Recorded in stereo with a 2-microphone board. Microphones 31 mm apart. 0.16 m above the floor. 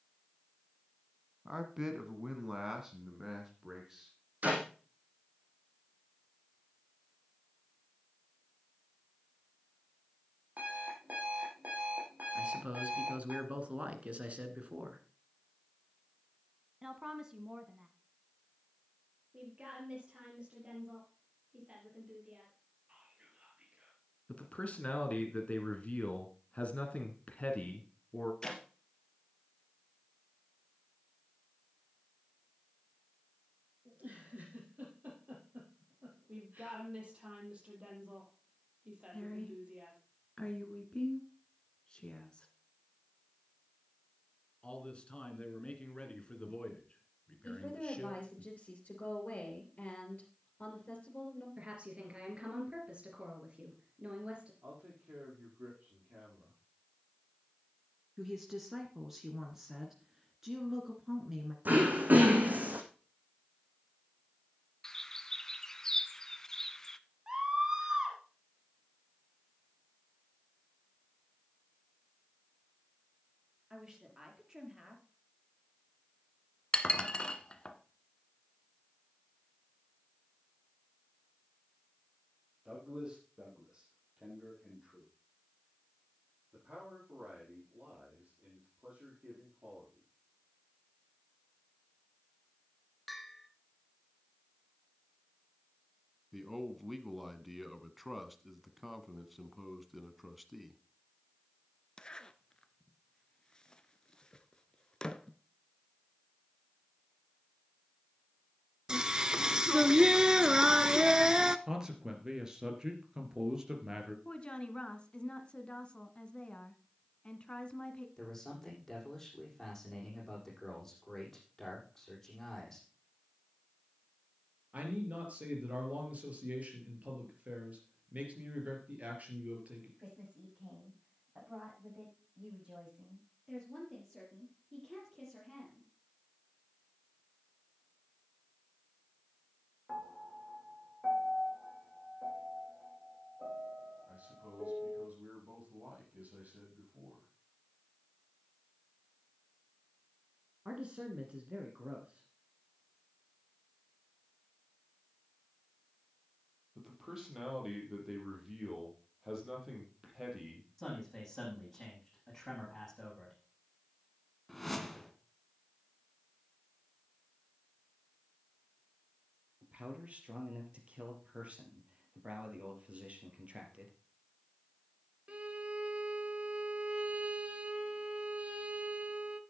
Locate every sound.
1.4 s a man speaking: 20° right (ahead or behind), 1.4 m; by 4.1 s 15° right (ahead or behind), 2.0 m
4.4 s a clap: 60° right (ahead or behind), 4.5 m
10.6 s an alarm clock: 60° right (ahead or behind), 4 m
12.3 s a man speaking: 45° right (ahead or behind), 1.8 m
16.8 s a woman speaking: 25° right (ahead or behind), 1.1 m
19.3 s a woman speaking: 40° right (ahead or behind), 4.5 m
22.9 s whispering: 40° right (ahead or behind), 2.5 m
24.3 s a man speaking: 45° left (ahead or behind), 1.5 m
28.4 s a clap: 20° left (ahead or behind), 2.5 m
33.9 s a giggle: 70° right (ahead or behind), 5 m
36.3 s a woman speaking: 40° right (ahead or behind), 5 m
39.1 s a woman speaking: 25° left (ahead or behind), 2 m
44.6 s a man speaking: 35° left (ahead or behind), 2 m
47.4 s a woman speaking: 55° left (ahead or behind), 3 m
51.6 s a woman speaking: 40° right (ahead or behind), 3.5 m
54.6 s a man speaking: 75° right (ahead or behind), 5.5 m
58.2 s a woman speaking: 10° right (ahead or behind), 1.7 m
61.6 s throat clearing: 65° right (ahead or behind), 1.7 m
64.8 s a bird: 15° left (ahead or behind), 0.5 m
67.3 s a scream: 20° right (ahead or behind), 1.8 m
73.7 s a woman speaking: 20° right (ahead or behind), 3.5 m
76.7 s dishes clattering: 30° left (ahead or behind), 1.2 m
82.7 s a man speaking: 25° right (ahead or behind), 6 m
86.5 s a man speaking: 55° right (ahead or behind), 7 m
93.1 s a bell: centre (ahead or behind), 1.2 m
96.3 s a man speaking: 5° right (ahead or behind), 1.1 m
102.0 s a zipper: 25° left (ahead or behind), 0.7 m
108.9 s singing: 25° right (ahead or behind), 0.6 m
111.7 s a man speaking: 20° right (ahead or behind), 2.5 m
114.2 s a woman speaking: 35° left (ahead or behind), 1.5 m
118.2 s a man speaking: 10° left (ahead or behind), 6.5 m
124.7 s a man speaking: 55° right (ahead or behind), 4 m
130.0 s a woman speaking: 35° right (ahead or behind), 8 m
133.5 s a woman speaking: 5° right (ahead or behind), 4 m
139.9 s a piano: 20° right (ahead or behind), 3 m
144.1 s a man speaking: 55° right (ahead or behind), 7 m
150.7 s a man speaking: 45° right (ahead or behind), 1.6 m
156.8 s a man speaking: 15° right (ahead or behind), 4.5 m
160.8 s a man speaking: 5° left (ahead or behind), 6.5 m
164.5 s a whoosh: 5° left (ahead or behind), 1.5 m
169.6 s a man speaking: 45° right (ahead or behind), 3 m
175.3 s a violin: 45° right (ahead or behind), 1.1 m